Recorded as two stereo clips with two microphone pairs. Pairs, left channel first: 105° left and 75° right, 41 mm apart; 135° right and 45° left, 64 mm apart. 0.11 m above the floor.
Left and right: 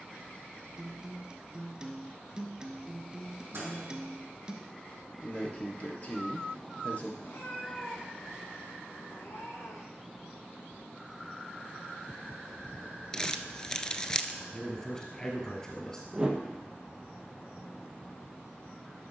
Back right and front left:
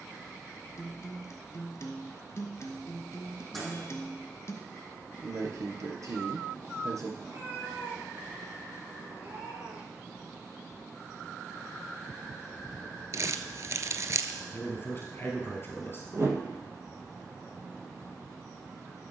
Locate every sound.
0.8 s a guitar: 130° right, 1.4 m
3.5 s a microwave: 45° right, 4.5 m
5.2 s a man speaking: 55° left, 2 m
7.2 s a cat meowing: 105° left, 5 m
13.1 s crumpling: 40° left, 0.5 m
14.5 s a man speaking: straight behind, 2 m
16.1 s a whoosh: straight ahead, 3 m